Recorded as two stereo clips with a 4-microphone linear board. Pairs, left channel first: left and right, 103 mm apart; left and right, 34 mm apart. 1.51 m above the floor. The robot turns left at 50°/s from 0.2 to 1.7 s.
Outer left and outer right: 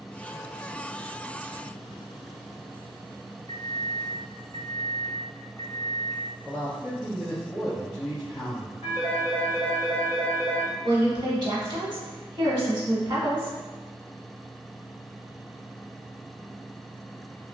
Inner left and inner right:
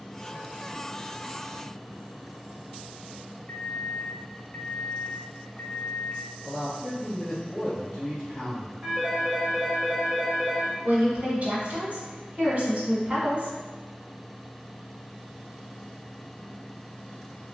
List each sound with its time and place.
3.5 s a microwave: 45° left (ahead or behind), 0.6 m
6.5 s a man speaking: 15° left (ahead or behind), 1.2 m
8.8 s a phone ringing: 50° right (ahead or behind), 1.4 m
10.8 s a woman speaking: 55° right (ahead or behind), 1.1 m